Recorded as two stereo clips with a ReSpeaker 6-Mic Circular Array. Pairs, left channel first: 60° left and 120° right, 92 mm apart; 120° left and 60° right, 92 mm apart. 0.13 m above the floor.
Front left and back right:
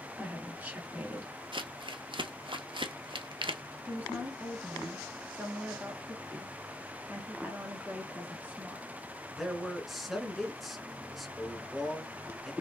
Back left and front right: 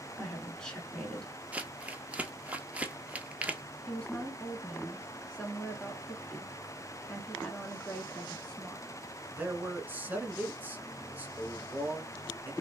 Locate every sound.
0.2 s a woman speaking: 165° right, 1.6 m
1.5 s crumpling: 135° right, 0.7 m
3.9 s a woman speaking: 165° right, 1.2 m
9.3 s a man speaking: 35° right, 1.1 m